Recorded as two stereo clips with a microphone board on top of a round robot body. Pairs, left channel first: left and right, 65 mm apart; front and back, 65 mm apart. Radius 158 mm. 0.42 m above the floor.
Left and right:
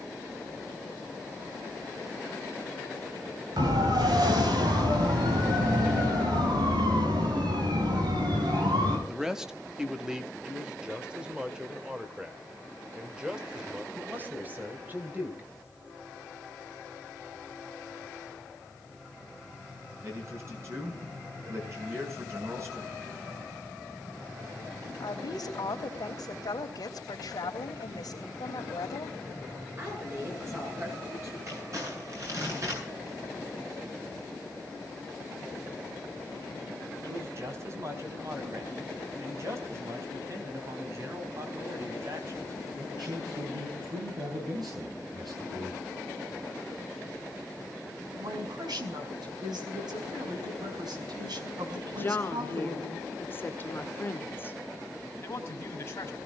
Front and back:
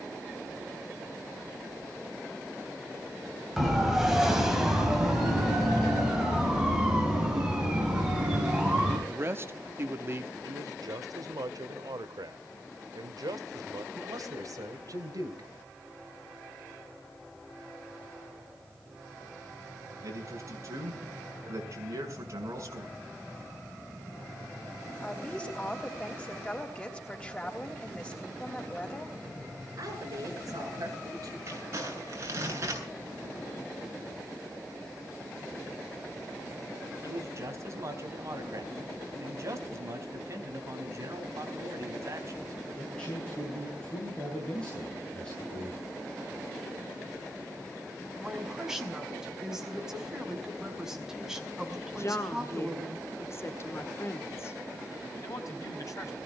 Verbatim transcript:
The rest he would leave feeling just as much over autocrat, and just as much lesser so to the Duke. eighteen fifty-two, electioneered for general school. Are these all the thanks your fellow gets for traveling in this inclement weather? I believe it's all perfectly true. It was just as much an autocrat, and just as much dependent upon the general popularity of its actions. The church would be proof that against them, Mister Booth. My impression of it is that it's a fairly good representation of the place John, popular. John, said to my friends. If you want to view the church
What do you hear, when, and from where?
3.6 s a siren: 95° right, 4.5 m; by 9.0 s 105° right, 8 m
9.1 s a man speaking: 165° right, 1.6 m
10.4 s a man speaking: 165° right, 1.9 m
13.9 s a man speaking: 155° right, 3.5 m
20.0 s a man speaking: 140° right, 7 m
25.0 s a woman speaking: 70° left, 3 m
29.8 s a woman speaking: 145° right, 6.5 m
31.5 s crumpling: 135° right, 8.5 m
37.0 s a man speaking: 135° right, 3.5 m
42.8 s a man speaking: 75° right, 8.5 m
48.1 s a woman speaking: 100° right, 5.5 m
52.0 s a woman speaking: 40° left, 2 m
55.2 s a man speaking: 35° left, 3 m